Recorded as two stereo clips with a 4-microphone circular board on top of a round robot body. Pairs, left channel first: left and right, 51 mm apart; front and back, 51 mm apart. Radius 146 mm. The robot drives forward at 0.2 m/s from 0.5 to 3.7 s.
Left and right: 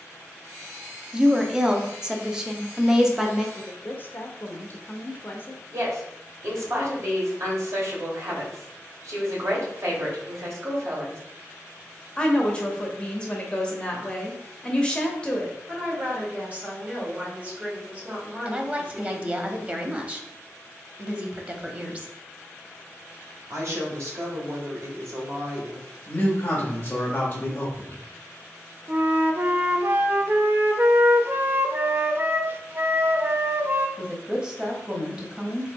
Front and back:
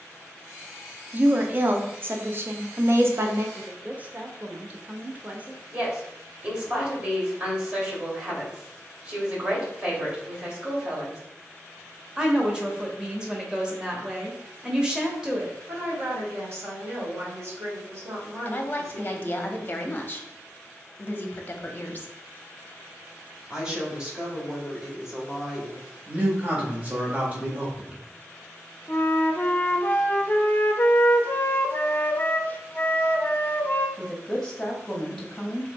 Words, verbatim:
"You are ill," said Lucian, amazed by the message. "With a good stout woman to come in twice a " Yet, in spite of these unsociable habits, she was a great favourite with her schoolfellows. "I know what your foot means when it goes in that way, and you shan't do it." "But I rather guess I know why Miss Graves was not minding." "But I liked the idea of it very much." Lizzie pricked up her ears. "I shall discover whether it is a lie in " New continents are about to be opened. "With a good stout woman to come in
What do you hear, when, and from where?
1.1 s a woman speaking: 155° right, 0.9 m; by 3.5 s 170° right, 1.1 m
3.5 s a woman speaking: 125° left, 1.1 m; by 5.6 s 130° left, 1.1 m
5.7 s a woman speaking: 115° right, 2.5 m
12.2 s a woman speaking: 130° left, 1.4 m
15.7 s a woman speaking: 150° right, 2 m
18.4 s a woman speaking: 40° right, 1.0 m
23.5 s a woman speaking: 110° right, 2 m
26.1 s a man speaking: 135° left, 1.4 m
28.9 s a flute: 50° right, 0.7 m
34.0 s a woman speaking: 50° right, 1.4 m